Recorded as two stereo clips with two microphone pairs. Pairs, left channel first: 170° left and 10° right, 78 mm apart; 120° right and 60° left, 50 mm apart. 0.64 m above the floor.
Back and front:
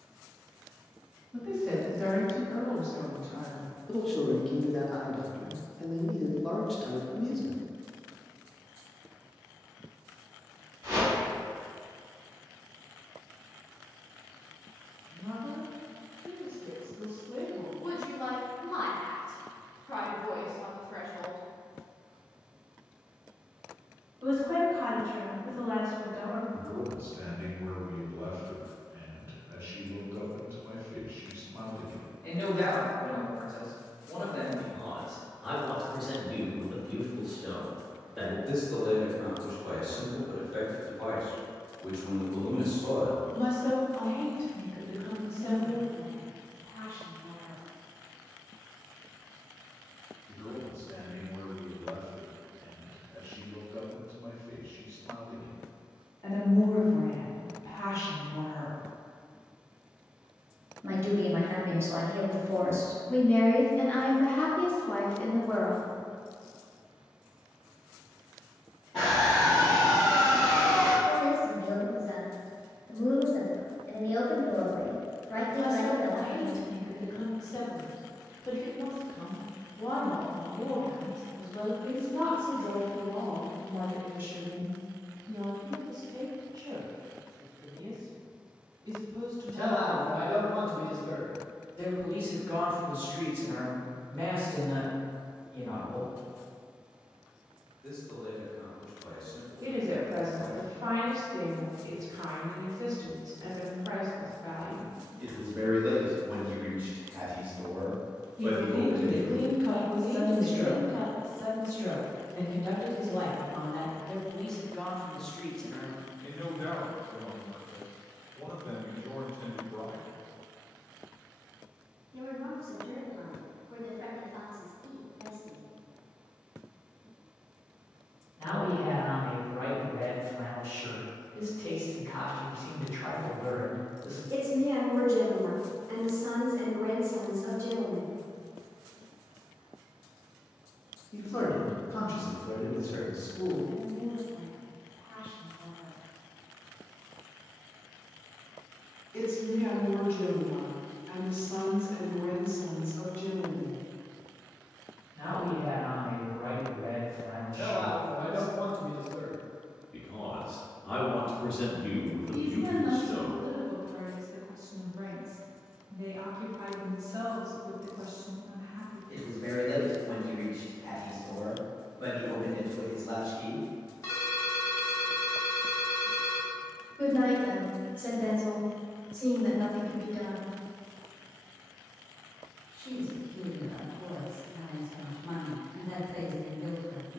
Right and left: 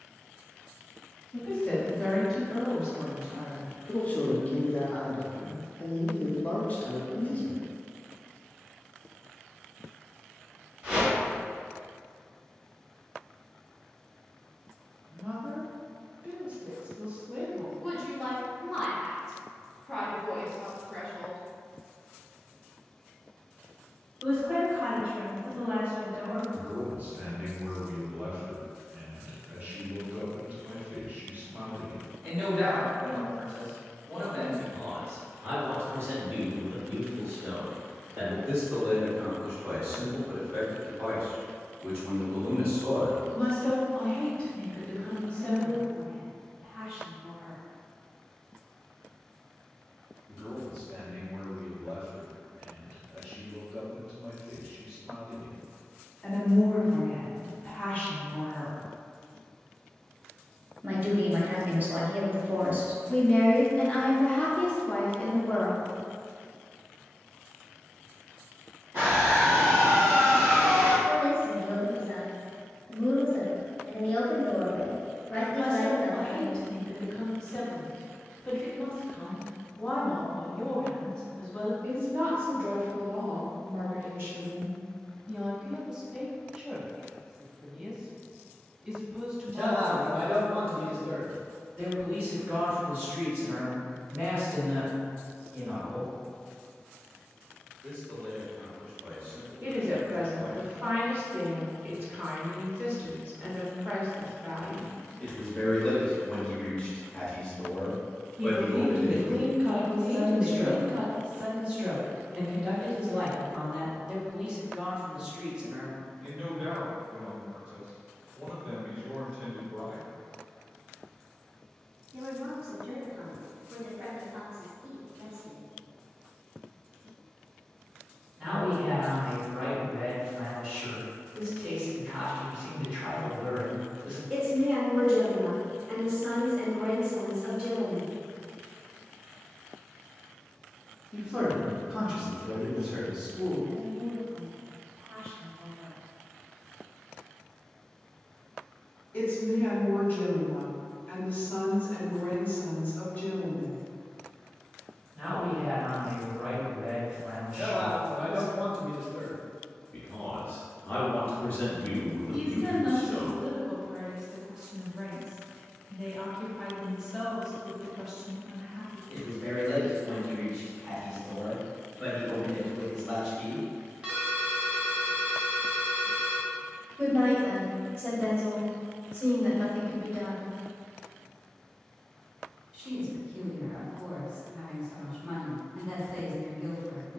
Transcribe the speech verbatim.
Like I said, there are actually a lot of stories are little children carry that out with them, and they need a large town amusement. Mother, biscuits, los huevos. Would you like my hat? Cried a voice on the threshold. It was quite a cottage room with a large window on the floor. Standing where we had left her, and as she looked up into my face, she smiled again. And no doubt, went on the princess, one of them... Because I want to present you with a beautiful stone that will... This the lad accomplished by a simple but effective device, which when the balloonist saw it... Must have a hate make it become a symbol like passion for her. The girl was standing where we had left her, and as she looked up into my face, she smiled again. An amour for him, a passion for her. My duty, my happiness lie here with the forest. We married, and I am the happiest wife in the world. Alice and the opening sun. The moon was out, and in the open doorway, brightly bright above I hate to make it become separate. But if it must come, why not on your hands as well? It is not so joyful at all, Margaret assured me. Now, if you let us take the church, said Phineas, is opposed to... Tell Adam I don't want to be disturbed. Their police have gone from the streets and are massed in the... inaudible. This the lad accomplished by a simple... It is at present the finest thing of its kind in existence, and of priceless value. It was very late when he reached Hattie's door, he but he opened it. Clean cut with sudden stroke, cut with sudden stroke, and conducted his life upon that. Their police have gone from the streets and are... And no doubt, went on the princess, one of them is your intended bride. There were marks of dirt upon it, where the friendly fox's feet tested. Now he had on a bright red flannel shirt. His taste in costume seemed a trifle lurid. Its men were gentlemen, and the sons and grandsons of gentlemen. He flirted, consciously flirted with her at school. Its men were gentlemen, and the sons and grandsons of gentlemen. Now he had on a bright red flannel shirt. Tell Adam that I don't want to be disturbed. Because I want to present you with a These beautiful men stone. These political parties the question brings. They occupied themselves with the question of unhappiness. It was very late when he reached Hattie's door, but he opened it with his latchkey. Good night, then, said Denzil, seeing that nothing could be done. She is peculiar, of course, having so much money, and that plays in your favor.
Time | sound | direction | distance
1.3 | a woman speaking | 80° right | 0.8 m
3.9 | a man speaking | 115° right | 0.5 m
10.8 | a whoosh | 20° left | 1.5 m
15.1 | a woman speaking | 35° left | 0.6 m
17.8 | a woman speaking | 150° left | 1.1 m
24.2 | a woman speaking | 10° left | 1.0 m
26.5 | a man speaking | 40° left | 0.8 m
32.2 | a man speaking | 135° left | 1.2 m
34.6 | a man speaking | 75° left | 1.5 m
38.5 | a man speaking | 100° left | 1.7 m
43.3 | a woman speaking | 175° right | 0.9 m
45.3 | a woman speaking | 150° left | 1.3 m
50.3 | a man speaking | 130° left | 1.9 m
56.2 | a woman speaking | 175° right | 0.9 m
60.8 | a woman speaking | 35° left | 0.7 m
63.1 | a woman speaking | 160° right | 0.5 m
68.9 | a scream | 85° left | 1.6 m
71.0 | a woman speaking | straight behind | 0.8 m
75.5 | a woman speaking | 165° left | 0.9 m
81.8 | a woman speaking | 50° left | 1.2 m
85.3 | a woman speaking | 10° right | 0.8 m
89.5 | a man speaking | 95° left | 1.9 m
91.8 | a man speaking | 110° left | 2.0 m
97.8 | a man speaking | 90° left | 1.9 m
99.6 | a woman speaking | 20° left | 0.9 m
105.2 | a man speaking | 55° right | 0.6 m
108.4 | a woman speaking | 70° left | 0.6 m
109.7 | a woman speaking | 125° left | 1.3 m
114.1 | a man speaking | 100° left | 0.5 m
116.2 | a man speaking | 115° left | 1.9 m
122.1 | a woman speaking | 30° left | 1.4 m
128.4 | a man speaking | 120° left | 1.3 m
134.3 | a woman speaking | 5° right | 0.6 m
141.1 | a man speaking | 130° left | 0.9 m
143.7 | a woman speaking | 65° left | 1.6 m
149.1 | a woman speaking | 155° right | 0.9 m
155.2 | a man speaking | straight ahead | 1.6 m
157.5 | a man speaking | 130° left | 0.8 m
159.9 | a man speaking | 140° right | 0.5 m
162.3 | a woman speaking | 15° right | 0.8 m
169.1 | a man speaking | 130° left | 1.4 m
174.0 | a ringtone | 125° left | 0.8 m
177.0 | a woman speaking | 105° left | 1.9 m
182.7 | a woman speaking | 120° left | 1.3 m